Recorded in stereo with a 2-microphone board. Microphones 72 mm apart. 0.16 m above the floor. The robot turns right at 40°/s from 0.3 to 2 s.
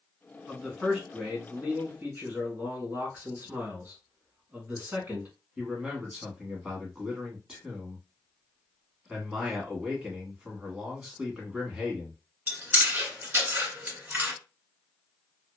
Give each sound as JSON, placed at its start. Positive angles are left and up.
{"t": 0.5, "sound": "a man speaking", "azimuth_deg": 175, "distance_m": 1.4}
{"t": 5.6, "sound": "a man speaking", "side_deg": -15, "distance_m": 1.1}
{"t": 12.5, "sound": "chewing", "side_deg": -25, "distance_m": 1.9}